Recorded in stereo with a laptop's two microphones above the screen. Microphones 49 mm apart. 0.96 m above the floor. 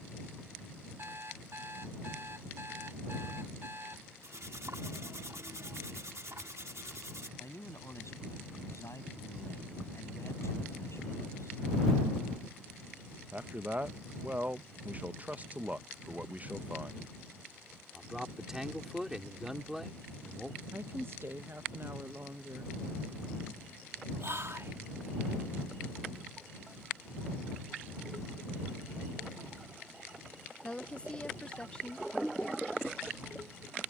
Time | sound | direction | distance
1.0 | an alarm clock | 65° right (ahead or behind) | ?
4.2 | cutlery clinking | 75° right (ahead or behind) | ?
7.4 | a man speaking | 80° left | ?
13.3 | a man speaking | 35° right (ahead or behind) | ?
17.9 | a man speaking | 10° right (ahead or behind) | ?
20.7 | a woman speaking | 55° right (ahead or behind) | ?
24.2 | whispering | 70° right (ahead or behind) | ?
30.6 | a woman speaking | 20° left (ahead or behind) | ?